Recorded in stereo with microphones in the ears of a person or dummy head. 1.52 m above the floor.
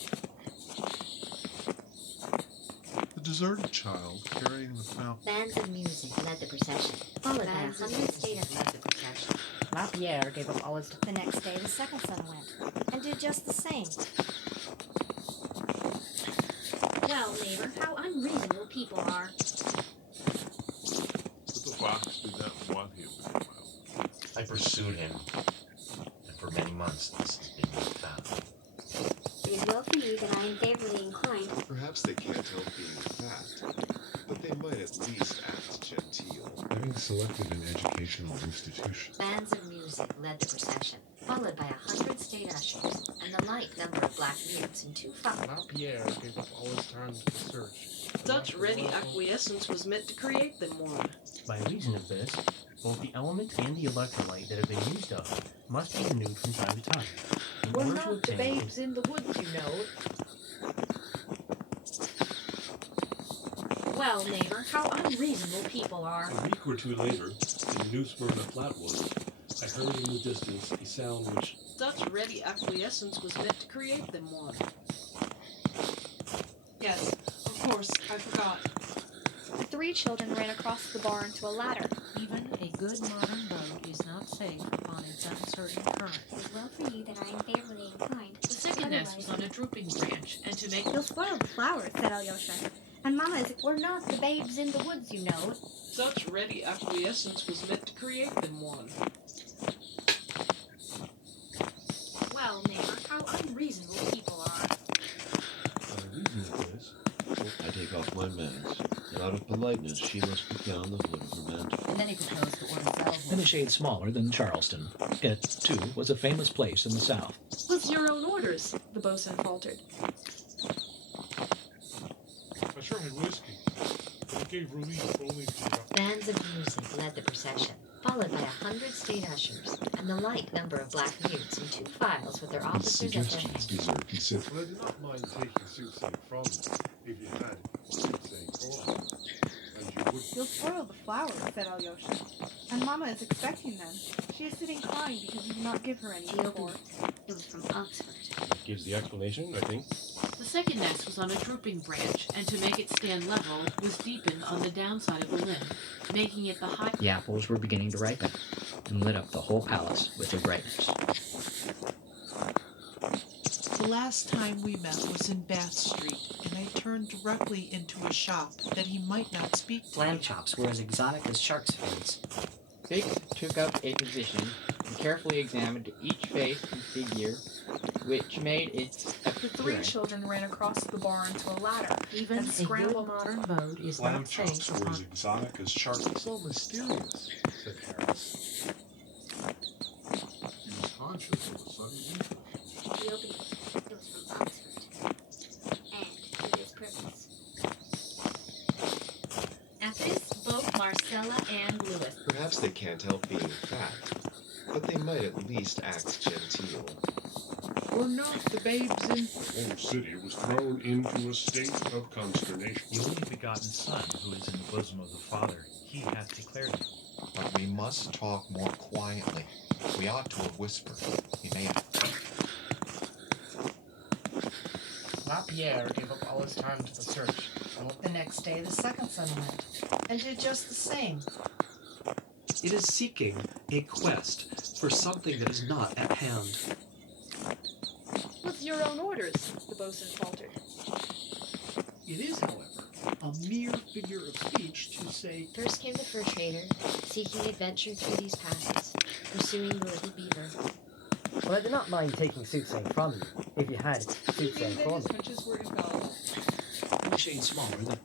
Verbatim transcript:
The deserted child carrying the fountain. Bands of music led the procession, followed by a hundred students led the procession. Lapierre gave up all his... The next day, the second son went, and did just the same. Well, neighbor, how unreasonable people are. But the fox did not want him to come out. I pursued him, and for many months this has been my path. It is well for you that I am favorably inclined. Perhaps they can't help being fat, but they might at least act genteel. Having selected an educational institution. Bands of music led the procession, followed by a hundred state ushers, and the like number of black mutes and two fox. Lapierre gave up all his time to the search. Such ready acquiescence was meant to create the mood. By reason of this, both the element and the electrolyte that have been used up must be renewed from time to time. We're not the babes in the woods, you know. Well, neighbor, how unreasonable people are. A week or two later, in New Smyrna Flatwoods, I heard in the distance a sound which... Such ready acquiescence was meant to create them one. Yes, of course, I forgot. The three children ran across the barn to a ladder. Even a good modern boat is not safe upon its uncertain current. It is well for you that I am favorably inclined. The second nest was on a drooping branch, and to make... You'll spoil the flowers, said Alyosha. And Mama is... We're not the babes in the woods, you know. Such ready acquiescence was meant to create them one. Well, neighbor, how unreasonable people are. By reason of this, I take off my mask, and out of politeness she must put down the hood of her mantle. And then he proposed to order salvo. And a shade smaller than Charleston. It, too, was a famous place in the South. With your own orders, the bosun faltered. I tried whiskey, but it gave relief only to... Bands of music led the procession, followed by a hundred state ushers, and the like number of black mutes in two files with their officers at their head. Well, I do not mind taking soothsaying from them, if you had soothsaying for them, and you would... You'll spoil the flowers, said Alyosha, and Mama is expecting them. She is sitting crying because you did not give her any before. It was from Oxford. That gives the explanation, I think. The second nest was on a drooping branch, and to make it stand level, was deepened on the downside of the limb, making it the high... The apples were beginning to ripen, and lit up the whole palace with their brightness. The last time we met was in Bath Street, and I turned directly into a shop that he might not speak to. Lamb chops were as exotic as shark's fins. Biggs took up a position and carefully examined each face and figure, which made its appearance. The three children ran across the barn to a ladder. Even and a good modern boat is Lamb not safe. Lamb chops were as exotic as sharks. So mysterious, said Harris. He was conscious of a sudden interest. He opened it. It was from Oxford, and to this purpose. At this, both Marcella and Louis. Perhaps they can't help being fat, but they might at least act genteel. We're not the babes in... The whole city was thrown into a state of consternation. The only begotten son who is in the bosom of the Father, he hath declared it. But we must talk more quietly. We ought to have whispered. He may have... Lapierre gave up all his time to the search. The next day, the second son went, and did just the same. It is seeking a quest for something that is not at hand. With your own orders, the bosun faltered. It is, however, a mere figure of speech to say... First came the fur trader, seeking adventure through these passes, pursuing the little beaver. Well, I did not mind taking soothsaying from you, if you had soothsaying for me. His riches were infallible. A shade smaller than...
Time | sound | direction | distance
3.2 | a man speaking | 65° left (ahead or behind) | 0.7 m
5.2 | a woman speaking | 30° right (ahead or behind) | 1.1 m
7.4 | a woman speaking | 60° left (ahead or behind) | 1.0 m
9.7 | a man speaking | 5° right (ahead or behind) | 0.5 m
11.1 | a woman speaking | 40° right (ahead or behind) | 0.6 m
17.0 | a woman speaking | 15° right (ahead or behind) | 1.0 m
21.6 | a man speaking | 50° left (ahead or behind) | 0.6 m
24.4 | a man speaking | 55° right (ahead or behind) | 1.9 m
29.5 | a woman speaking | 70° left (ahead or behind) | 1.1 m
31.7 | a man speaking | 55° left (ahead or behind) | 1.2 m
36.7 | a man speaking | 45° right (ahead or behind) | 0.6 m
39.2 | a woman speaking | 70° right (ahead or behind) | 1.6 m
45.4 | a man speaking | 60° left (ahead or behind) | 1.3 m
48.3 | a woman speaking | 70° left (ahead or behind) | 0.9 m
51.5 | a man speaking | 50° left (ahead or behind) | 0.9 m
57.7 | a woman speaking | 15° right (ahead or behind) | 1.0 m
63.9 | a woman speaking | 5° right (ahead or behind) | 0.9 m
66.3 | a man speaking | 45° right (ahead or behind) | 1.7 m
71.8 | a woman speaking | 65° left (ahead or behind) | 0.9 m
76.8 | a woman speaking | 70° right (ahead or behind) | 1.7 m
79.6 | a woman speaking | 10° right (ahead or behind) | 0.8 m
82.1 | a woman speaking | 80° left | 0.8 m
86.3 | a woman speaking | 75° left (ahead or behind) | 1.3 m
88.5 | a woman speaking | 60° right (ahead or behind) | 1.9 m
90.9 | a woman speaking | 10° left (ahead or behind) | 0.7 m
93.6 | a woman speaking | 30° left (ahead or behind) | 0.8 m
95.9 | a woman speaking | 55° right (ahead or behind) | 1.5 m
100.1 | a snare drum | 45° right (ahead or behind) | 0.5 m
102.3 | a woman speaking | 80° left | 1.1 m
105.9 | a man speaking | 50° right (ahead or behind) | 0.7 m
107.6 | a man speaking | 35° right (ahead or behind) | 0.7 m
111.9 | a woman speaking | 50° left (ahead or behind) | 1.1 m
113.3 | a man speaking | 15° right (ahead or behind) | 0.6 m
117.7 | a woman speaking | 70° right (ahead or behind) | 0.6 m
122.8 | a man speaking | 10° right (ahead or behind) | 0.9 m
125.9 | a woman speaking | 35° left (ahead or behind) | 1.0 m
132.7 | a man speaking | 40° right (ahead or behind) | 1.5 m
134.5 | a man speaking | 60° right (ahead or behind) | 1.9 m
140.3 | a woman speaking | 15° right (ahead or behind) | 0.8 m
146.3 | a woman speaking | 75° left (ahead or behind) | 1.0 m
148.5 | a man speaking | 30° right (ahead or behind) | 0.7 m
150.4 | a woman speaking | 65° right (ahead or behind) | 1.0 m
157.0 | a man speaking | 15° left (ahead or behind) | 0.6 m
163.8 | a woman speaking | 75° left (ahead or behind) | 0.8 m
170.0 | a man speaking | 60° right (ahead or behind) | 0.9 m
172.9 | a man speaking | 10° right (ahead or behind) | 0.5 m
179.4 | a woman speaking | 50° left (ahead or behind) | 0.9 m
182.1 | a woman speaking | 65° right (ahead or behind) | 0.7 m
184.0 | a man speaking | 45° right (ahead or behind) | 1.8 m
186.2 | a man speaking | 5° right (ahead or behind) | 0.8 m
190.7 | a man speaking | 80° right | 1.8 m
192.9 | a woman speaking | 75° right (ahead or behind) | 1.6 m
199.8 | a woman speaking | 50° right (ahead or behind) | 1.9 m
202.3 | a man speaking | 35° left (ahead or behind) | 1.0 m
207.9 | a woman speaking | 50° right (ahead or behind) | 0.8 m
209.4 | a man speaking | 40° right (ahead or behind) | 1.5 m
212.9 | a man speaking | 40° left (ahead or behind) | 0.7 m
217.3 | a man speaking | 25° left (ahead or behind) | 1.0 m
221.9 | a splash | 20° right (ahead or behind) | 1.1 m
225.2 | a man speaking | 55° right (ahead or behind) | 1.9 m
228.0 | a woman speaking | 55° right (ahead or behind) | 1.9 m
232.6 | a man speaking | 75° right (ahead or behind) | 1.0 m
238.4 | a woman speaking | 5° left (ahead or behind) | 0.8 m
242.1 | a man speaking | 50° right (ahead or behind) | 2 m
245.5 | a woman speaking | 25° left (ahead or behind) | 1.0 m
251.5 | a man speaking | 15° left (ahead or behind) | 0.6 m
254.4 | a woman speaking | 50° left (ahead or behind) | 0.8 m
257.0 | a man speaking | 60° left (ahead or behind) | 1.0 m